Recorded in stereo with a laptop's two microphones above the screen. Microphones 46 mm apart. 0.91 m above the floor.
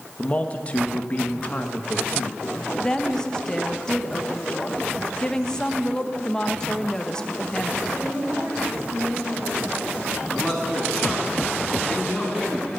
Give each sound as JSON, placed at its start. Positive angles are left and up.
{"t": 0.2, "sound": "a man speaking", "side_deg": 30, "distance_m": 1.0}
{"t": 2.8, "sound": "a woman speaking", "side_deg": 15, "distance_m": 1.0}
{"t": 7.9, "sound": "a woman speaking", "side_deg": -60, "distance_m": 3.5}
{"t": 10.3, "sound": "a man speaking", "side_deg": 5, "distance_m": 7.5}